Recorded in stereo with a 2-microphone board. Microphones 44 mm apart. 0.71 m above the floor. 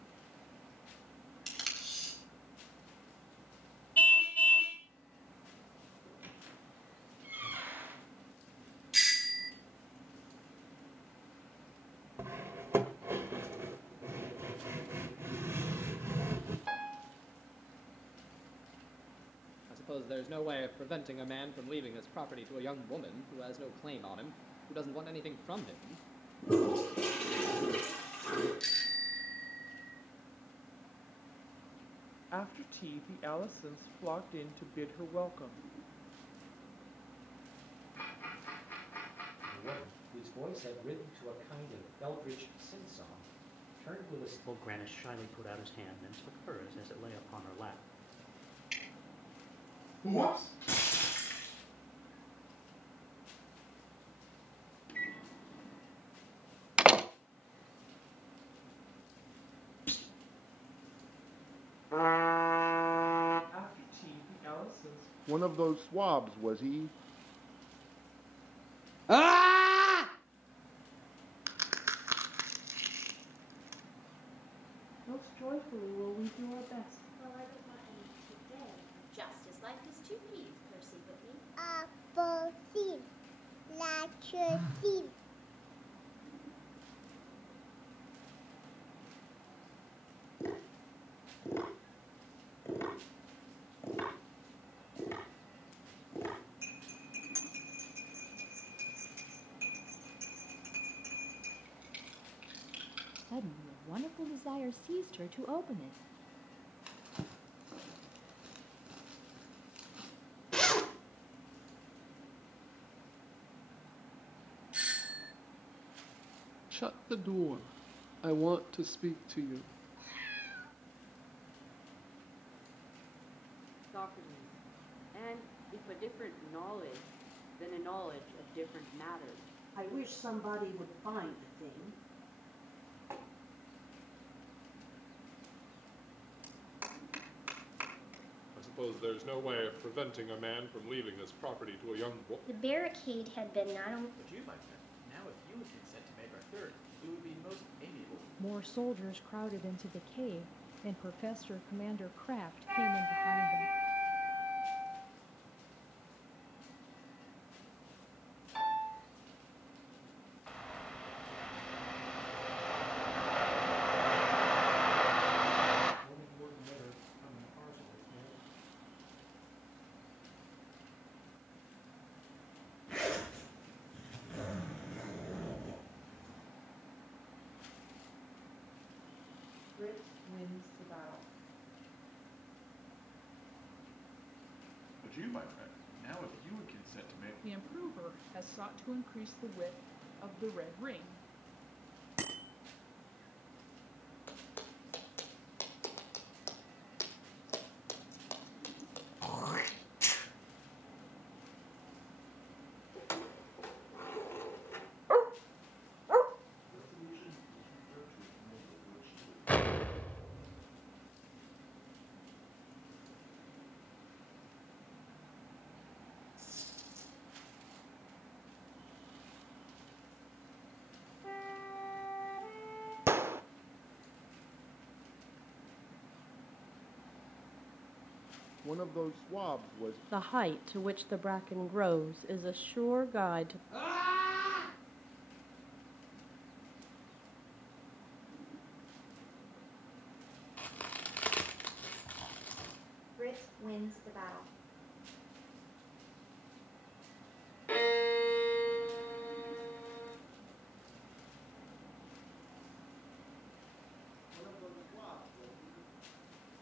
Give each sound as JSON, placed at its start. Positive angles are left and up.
{"t": 1.5, "sound": "tape being pulled", "side_deg": 5, "distance_m": 5.0}
{"t": 4.0, "sound": "a car horn", "side_deg": 40, "distance_m": 2.5}
{"t": 6.0, "sound": "a squeak", "side_deg": -45, "distance_m": 3.0}
{"t": 8.9, "sound": "a doorbell", "side_deg": 0, "distance_m": 1.0}
{"t": 12.2, "sound": "cutlery clinking", "side_deg": -65, "distance_m": 1.3}
{"t": 16.7, "sound": "a piano", "side_deg": -15, "distance_m": 1.4}
{"t": 19.7, "sound": "a man speaking", "side_deg": 10, "distance_m": 0.8}
{"t": 26.4, "sound": "a toilet flushing", "side_deg": 25, "distance_m": 8.5}
{"t": 28.6, "sound": "a bicycle bell", "side_deg": 15, "distance_m": 3.0}
{"t": 32.3, "sound": "a woman speaking", "side_deg": 50, "distance_m": 1.0}
{"t": 38.0, "sound": "ticking", "side_deg": 50, "distance_m": 7.5}
{"t": 39.5, "sound": "a man speaking", "side_deg": -25, "distance_m": 4.5}
{"t": 44.5, "sound": "a man speaking", "side_deg": 25, "distance_m": 2.0}
{"t": 48.7, "sound": "dripping", "side_deg": -10, "distance_m": 5.5}
{"t": 50.0, "sound": "breaking glass", "side_deg": 60, "distance_m": 5.5}
{"t": 54.9, "sound": "a microwave", "side_deg": 30, "distance_m": 0.7}
{"t": 56.8, "sound": "a door slam", "side_deg": -20, "distance_m": 0.6}
{"t": 59.9, "sound": "a clunk", "side_deg": 50, "distance_m": 1.3}
{"t": 61.9, "sound": "a trumpet", "side_deg": 70, "distance_m": 0.9}
{"t": 63.5, "sound": "a woman speaking", "side_deg": 50, "distance_m": 7.5}
{"t": 65.3, "sound": "a man speaking", "side_deg": -25, "distance_m": 0.6}
{"t": 69.1, "sound": "a scream", "side_deg": -5, "distance_m": 1.5}
{"t": 71.5, "sound": "a crack", "side_deg": -80, "distance_m": 0.9}
{"t": 75.1, "sound": "a woman speaking", "side_deg": 65, "distance_m": 1.7}
{"t": 77.2, "sound": "a woman speaking", "side_deg": 20, "distance_m": 9.5}
{"t": 79.1, "sound": "a woman speaking", "side_deg": -10, "distance_m": 6.0}
{"t": 81.6, "sound": "singing", "side_deg": 20, "distance_m": 0.5}
{"t": 84.5, "sound": "a phone buzzing", "side_deg": -25, "distance_m": 4.5}
{"t": 90.4, "sound": "tapping", "side_deg": 75, "distance_m": 8.0}
{"t": 96.6, "sound": "cutlery clinking", "side_deg": -75, "distance_m": 6.0}
{"t": 101.7, "sound": "a crack", "side_deg": -30, "distance_m": 5.0}
{"t": 103.3, "sound": "a woman speaking", "side_deg": -25, "distance_m": 0.9}
{"t": 106.9, "sound": "a drawer", "side_deg": -25, "distance_m": 2.5}
{"t": 110.5, "sound": "a zipper", "side_deg": 15, "distance_m": 1.6}
{"t": 114.7, "sound": "a doorbell", "side_deg": -25, "distance_m": 1.0}
{"t": 116.7, "sound": "a woman speaking", "side_deg": -25, "distance_m": 0.9}
{"t": 120.0, "sound": "a cat meowing", "side_deg": -45, "distance_m": 1.6}
{"t": 123.9, "sound": "a man speaking", "side_deg": 35, "distance_m": 1.9}
{"t": 129.8, "sound": "a woman speaking", "side_deg": -75, "distance_m": 6.0}
{"t": 133.1, "sound": "tapping", "side_deg": -80, "distance_m": 4.0}
{"t": 136.4, "sound": "a clap", "side_deg": -40, "distance_m": 5.0}
{"t": 138.6, "sound": "a man speaking", "side_deg": 0, "distance_m": 2.0}
{"t": 142.5, "sound": "a woman speaking", "side_deg": 20, "distance_m": 1.8}
{"t": 144.2, "sound": "a man speaking", "side_deg": -10, "distance_m": 2.5}
{"t": 148.4, "sound": "a woman speaking", "side_deg": 20, "distance_m": 0.7}
{"t": 152.7, "sound": "a flute", "side_deg": -45, "distance_m": 3.0}
{"t": 158.6, "sound": "a piano", "side_deg": -5, "distance_m": 7.0}
{"t": 160.5, "sound": "a bird", "side_deg": 15, "distance_m": 1.7}
{"t": 166.0, "sound": "a man speaking", "side_deg": 65, "distance_m": 6.0}
{"t": 172.9, "sound": "a zipper", "side_deg": 20, "distance_m": 7.5}
{"t": 179.7, "sound": "a woman speaking", "side_deg": 5, "distance_m": 4.0}
{"t": 185.0, "sound": "a man speaking", "side_deg": 30, "distance_m": 4.0}
{"t": 187.4, "sound": "a woman speaking", "side_deg": -25, "distance_m": 1.1}
{"t": 192.2, "sound": "a bicycle bell", "side_deg": -65, "distance_m": 3.5}
{"t": 194.3, "sound": "footsteps", "side_deg": 45, "distance_m": 2.5}
{"t": 199.2, "sound": "throat clearing", "side_deg": 70, "distance_m": 1.1}
{"t": 202.9, "sound": "keys jangling", "side_deg": 65, "distance_m": 1.4}
{"t": 205.1, "sound": "a dog barking", "side_deg": -60, "distance_m": 0.7}
{"t": 206.7, "sound": "a man speaking", "side_deg": 55, "distance_m": 9.5}
{"t": 209.5, "sound": "an explosion", "side_deg": 35, "distance_m": 1.1}
{"t": 216.4, "sound": "a dropped coin", "side_deg": -85, "distance_m": 7.0}
{"t": 221.2, "sound": "a flute", "side_deg": 40, "distance_m": 2.5}
{"t": 223.1, "sound": "a gunshot", "side_deg": -65, "distance_m": 0.5}
{"t": 228.6, "sound": "a man speaking", "side_deg": 15, "distance_m": 0.6}
{"t": 230.1, "sound": "a woman speaking", "side_deg": -30, "distance_m": 0.7}
{"t": 233.7, "sound": "a scream", "side_deg": 30, "distance_m": 9.0}
{"t": 240.6, "sound": "a crack", "side_deg": 40, "distance_m": 1.6}
{"t": 243.2, "sound": "a woman speaking", "side_deg": -55, "distance_m": 3.5}
{"t": 247.7, "sound": "a violin", "side_deg": 45, "distance_m": 2.5}
{"t": 254.3, "sound": "a man speaking", "side_deg": 40, "distance_m": 8.5}